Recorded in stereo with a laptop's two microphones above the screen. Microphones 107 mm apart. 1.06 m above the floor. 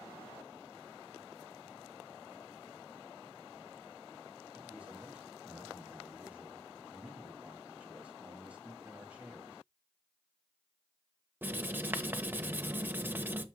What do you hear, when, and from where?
4.5 s a man speaking: 15° right (ahead or behind), 2.5 m
11.4 s writing: 15° right (ahead or behind), 0.9 m